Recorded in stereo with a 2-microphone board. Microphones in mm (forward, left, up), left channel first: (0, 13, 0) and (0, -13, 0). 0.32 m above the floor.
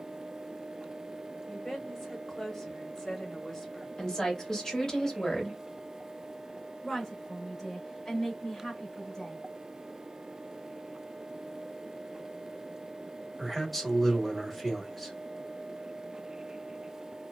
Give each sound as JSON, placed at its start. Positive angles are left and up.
{"t": 1.5, "sound": "a woman speaking", "side_deg": 15, "distance_m": 1.2}
{"t": 4.0, "sound": "a woman speaking", "side_deg": 20, "distance_m": 1.4}
{"t": 6.8, "sound": "a woman speaking", "side_deg": 5, "distance_m": 0.9}
{"t": 13.4, "sound": "a man speaking", "side_deg": 0, "distance_m": 1.1}